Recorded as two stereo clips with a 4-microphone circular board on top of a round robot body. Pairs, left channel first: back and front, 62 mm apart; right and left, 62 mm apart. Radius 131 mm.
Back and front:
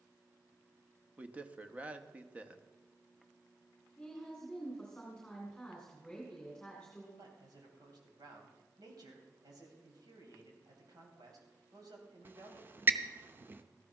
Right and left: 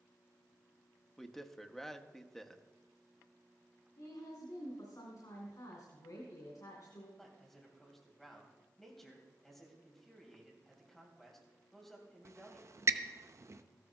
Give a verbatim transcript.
We differed radically then. He has been for some time past greatly attached to... But as it approached the ground, nature, as if infuriated at the conquest, rose up in rebellion.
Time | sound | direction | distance
1.2 | a man speaking | 10° right | 1.0 m
4.0 | a woman speaking | 95° right | 3 m
7.2 | a man speaking | 5° right | 3 m
12.2 | a squeak | 55° left | 0.8 m